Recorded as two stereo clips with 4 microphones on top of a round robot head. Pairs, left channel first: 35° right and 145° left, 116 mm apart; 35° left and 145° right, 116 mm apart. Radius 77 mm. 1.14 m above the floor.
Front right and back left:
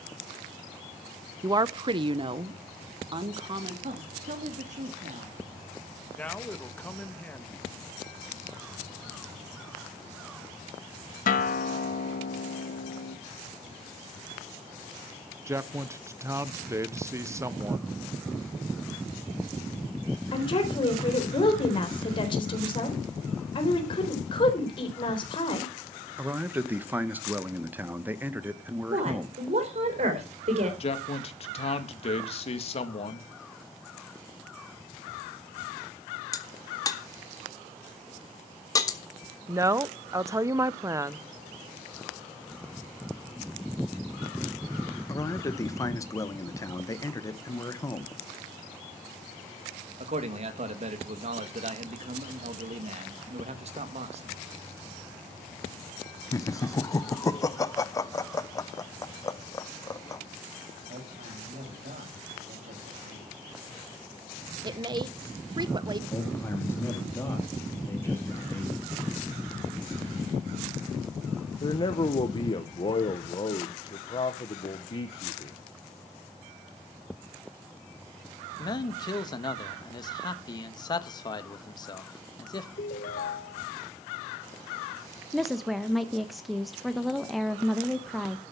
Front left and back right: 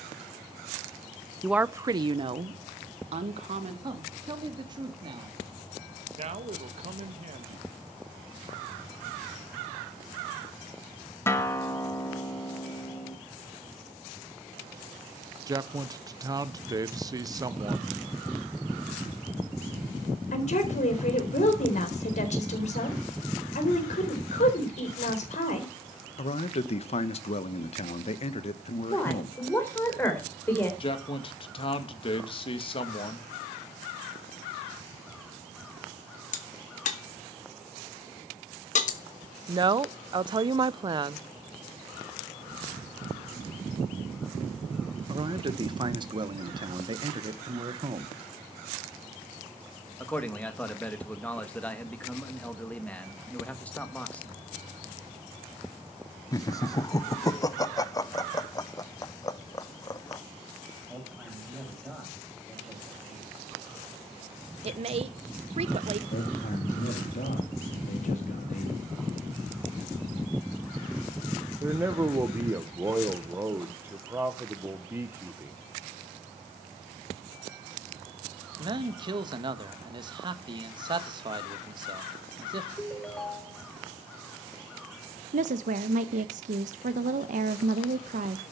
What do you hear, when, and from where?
1.4 s a woman speaking: 130° left, 0.6 m; by 3.7 s 170° right, 2 m
3.8 s a man speaking: 165° left, 2.0 m
6.1 s a man speaking: 115° right, 1.6 m
11.3 s a guitar: 35° right, 1.1 m
15.5 s a man speaking: 170° right, 0.8 m
20.3 s a woman speaking: 10° left, 4 m
26.2 s a man speaking: 70° left, 1.1 m
28.9 s a woman speaking: 110° left, 4 m
30.8 s a man speaking: 5° right, 1.9 m
36.3 s a crack: 25° left, 1.6 m
39.5 s a woman speaking: 165° right, 0.5 m
45.1 s a man speaking: 95° right, 1.3 m
50.0 s a man speaking: 115° left, 1.9 m
56.3 s laughter: straight ahead, 0.7 m
60.9 s a man speaking: 125° left, 7.5 m
64.6 s a woman speaking: 165° right, 0.8 m
66.1 s a man speaking: 35° left, 2.5 m
71.6 s a man speaking: 75° right, 1.1 m
78.6 s a man speaking: 90° right, 1.5 m
82.8 s a ringtone: 45° right, 1.8 m
85.3 s a woman speaking: 130° right, 0.8 m